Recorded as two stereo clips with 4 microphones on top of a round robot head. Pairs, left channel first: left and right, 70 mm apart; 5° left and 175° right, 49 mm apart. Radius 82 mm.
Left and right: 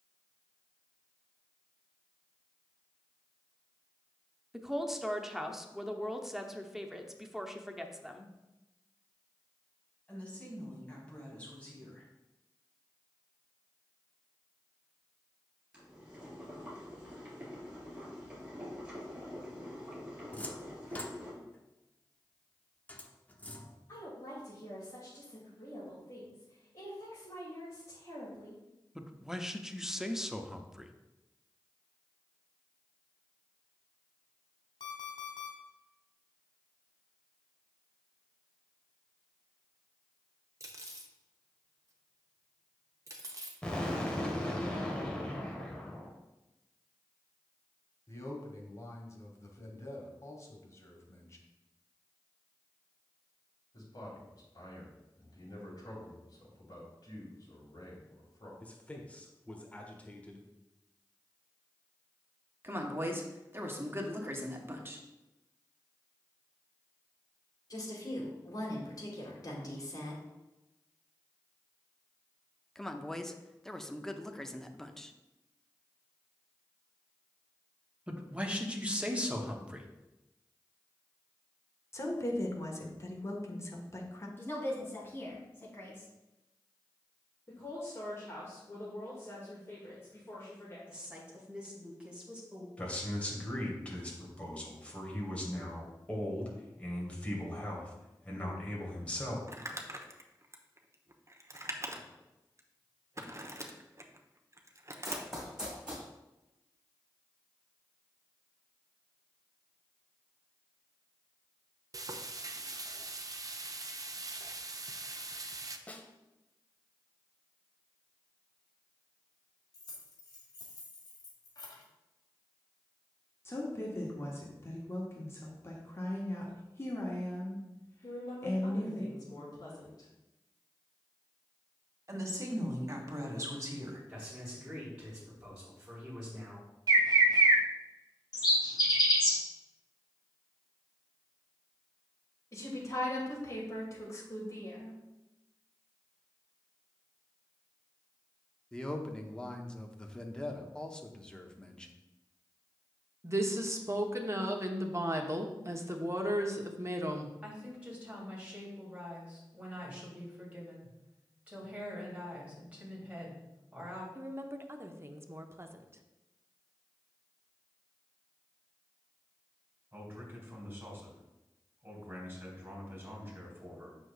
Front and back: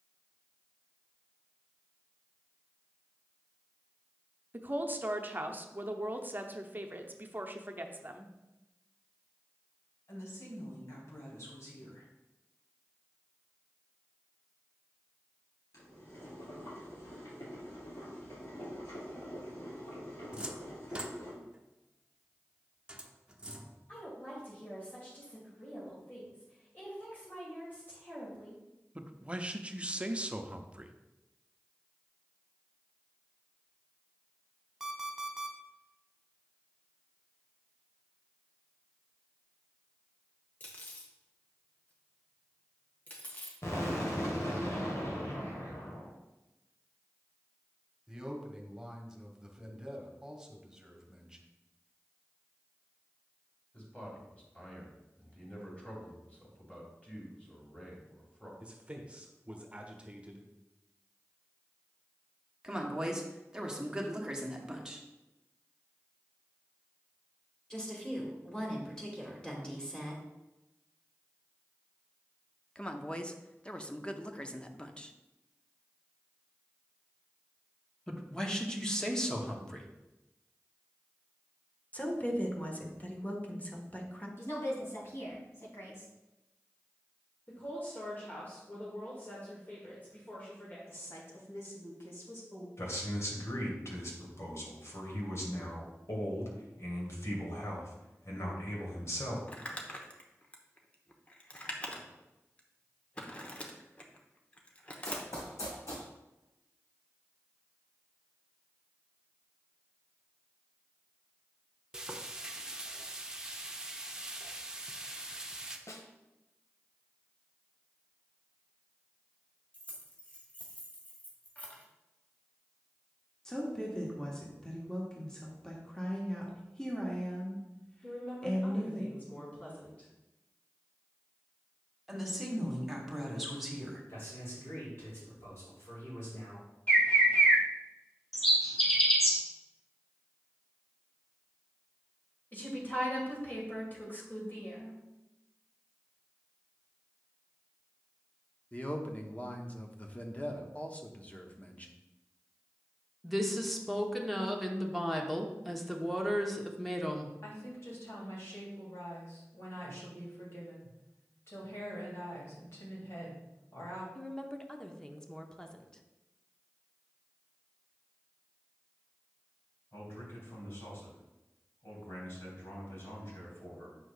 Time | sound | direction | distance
4.5 | a woman speaking | 170° right | 0.9 m
10.1 | a woman speaking | 20° left | 4 m
15.7 | boiling | 15° right | 3.5 m
20.3 | a cupboard door | 135° left | 1.0 m
23.9 | a woman speaking | 55° left | 3 m
28.9 | a man speaking | 165° right | 0.7 m
34.8 | an alarm clock | 100° left | 1.4 m
40.6 | cutlery clinking | 50° right | 1.2 m
43.6 | an explosion | 15° left | 1.9 m
48.1 | a man speaking | 110° left | 1.8 m
53.7 | a man speaking | 70° left | 3.5 m
58.6 | a man speaking | 140° left | 1.2 m
62.6 | a woman speaking | 110° right | 1.3 m
67.7 | a woman speaking | 80° left | 2.5 m
72.8 | a woman speaking | 15° left | 0.8 m
78.1 | a man speaking | 45° right | 1.1 m
81.9 | a woman speaking | 60° left | 1.6 m
84.4 | a woman speaking | 35° left | 3.5 m
87.5 | a woman speaking | 50° left | 2 m
90.9 | a woman speaking | 15° right | 2.5 m
92.8 | a man speaking | 20° left | 2.5 m
99.5 | crumpling | 55° right | 1.0 m
105.0 | running footsteps | straight ahead | 2.5 m
111.9 | frying | 100° right | 0.7 m
115.9 | a snare drum | 20° left | 1.0 m
119.7 | keys jangling | 70° left | 2 m
123.5 | a woman speaking | 75° left | 1.5 m
128.0 | a woman speaking | 65° left | 4 m
132.1 | a woman speaking | 90° right | 1.9 m
134.1 | a man speaking | 15° right | 4 m
136.9 | a bird | 60° right | 0.8 m
138.3 | a bird | 85° left | 3.5 m
142.5 | a woman speaking | 55° left | 3 m
148.7 | a man speaking | 25° left | 1.0 m
153.2 | a woman speaking | 80° right | 1.1 m
157.4 | a woman speaking | 20° right | 3 m
164.2 | a woman speaking | 65° right | 0.9 m
169.9 | a man speaking | 30° right | 3.5 m